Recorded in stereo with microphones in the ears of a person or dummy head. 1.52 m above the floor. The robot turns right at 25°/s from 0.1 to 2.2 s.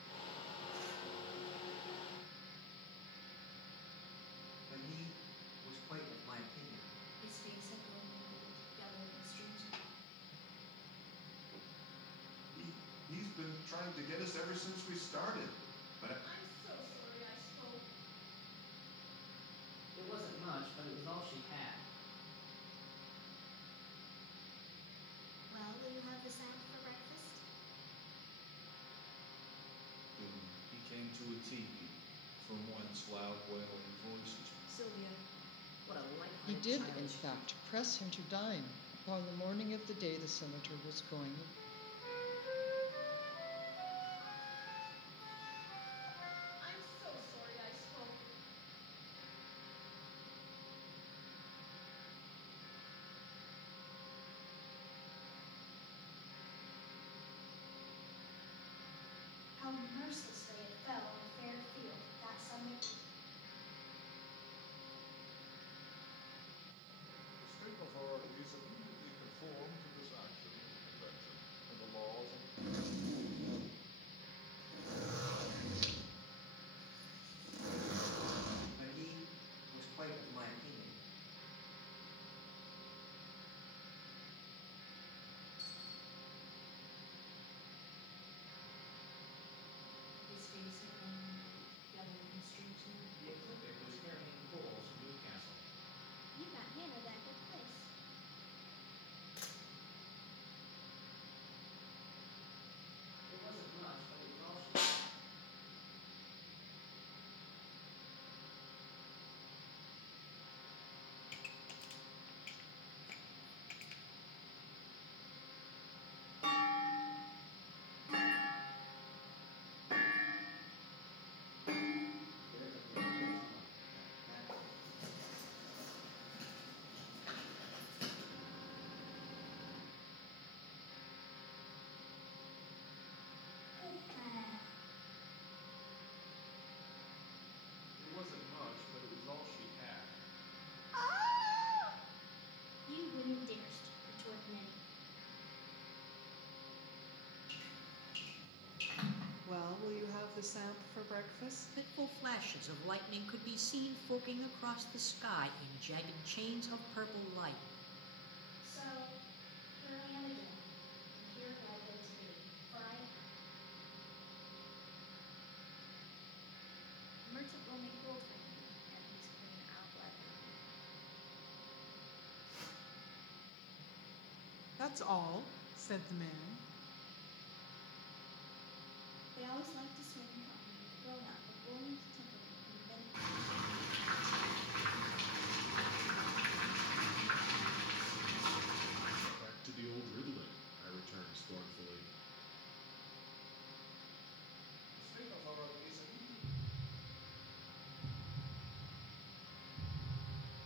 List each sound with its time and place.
4.7 s a man speaking: 5° left (ahead or behind), 4 m
7.2 s a woman speaking: 20° left (ahead or behind), 2 m
9.7 s a snare drum: 30° left (ahead or behind), 1.6 m
12.6 s a man speaking: 5° right (ahead or behind), 4 m
16.2 s a woman speaking: 20° right (ahead or behind), 2 m
19.9 s a man speaking: centre (ahead or behind), 3.5 m
25.5 s a woman speaking: 65° right (ahead or behind), 1.1 m
30.2 s a man speaking: 35° right (ahead or behind), 2 m
34.7 s a man speaking: 70° left (ahead or behind), 0.8 m
36.5 s a woman speaking: 30° left (ahead or behind), 0.6 m
41.5 s a flute: 20° left (ahead or behind), 3 m
46.6 s a woman speaking: 10° left (ahead or behind), 4 m
59.6 s a woman speaking: 5° left (ahead or behind), 4.5 m
62.8 s a cowbell: 40° left (ahead or behind), 1.8 m
67.4 s a man speaking: 30° left (ahead or behind), 1.1 m
72.6 s a zipper: 65° right (ahead or behind), 1.5 m
78.8 s a man speaking: 15° right (ahead or behind), 3.5 m
85.6 s a dropped coin: 15° right (ahead or behind), 3.5 m
90.3 s a woman speaking: centre (ahead or behind), 5 m
93.2 s a man speaking: 25° right (ahead or behind), 3.5 m
96.3 s a woman speaking: 5° right (ahead or behind), 1.0 m
99.4 s a camera shutter: 30° left (ahead or behind), 0.9 m
103.3 s a man speaking: 25° right (ahead or behind), 3.5 m
104.8 s a snare drum: 45° left (ahead or behind), 0.6 m
111.3 s a pop: 45° left (ahead or behind), 0.7 m
116.4 s a clunk: 35° right (ahead or behind), 2.5 m
122.4 s a man speaking: 30° right (ahead or behind), 2.5 m
124.5 s writing: 15° left (ahead or behind), 5 m
128.3 s a gunshot: 40° right (ahead or behind), 3 m
133.8 s a child speaking: centre (ahead or behind), 4.5 m
138.0 s a man speaking: centre (ahead or behind), 1.8 m
140.9 s a scream: 10° right (ahead or behind), 0.6 m
142.9 s a woman speaking: 60° left (ahead or behind), 1.2 m
147.5 s dripping: 20° right (ahead or behind), 3 m
149.5 s a woman speaking: 35° right (ahead or behind), 0.7 m
151.8 s a man speaking: 70° right (ahead or behind), 0.8 m
158.6 s a woman speaking: 20° right (ahead or behind), 4 m
167.2 s a woman speaking: 55° left (ahead or behind), 1.1 m
172.5 s a whoosh: 5° right (ahead or behind), 4.5 m
174.8 s a woman speaking: 70° left (ahead or behind), 0.6 m
179.4 s a woman speaking: 30° right (ahead or behind), 1.4 m
183.1 s boiling: 45° right (ahead or behind), 2.5 m
189.4 s a man speaking: 35° right (ahead or behind), 1.0 m
195.0 s a man speaking: 15° right (ahead or behind), 3 m
196.4 s an explosion: 55° right (ahead or behind), 0.5 m